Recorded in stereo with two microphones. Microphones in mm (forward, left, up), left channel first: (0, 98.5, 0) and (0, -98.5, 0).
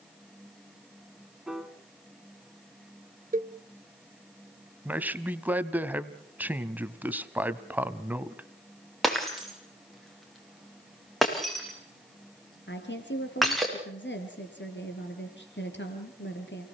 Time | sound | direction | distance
1.5 | a piano | 5° right (ahead or behind) | 1.6 m
3.3 | a cowbell | 45° right (ahead or behind) | 0.6 m
4.8 | a man speaking | 10° right (ahead or behind) | 1.0 m
9.0 | breaking glass | centre (ahead or behind) | 7 m
12.7 | a woman speaking | 65° left (ahead or behind) | 4 m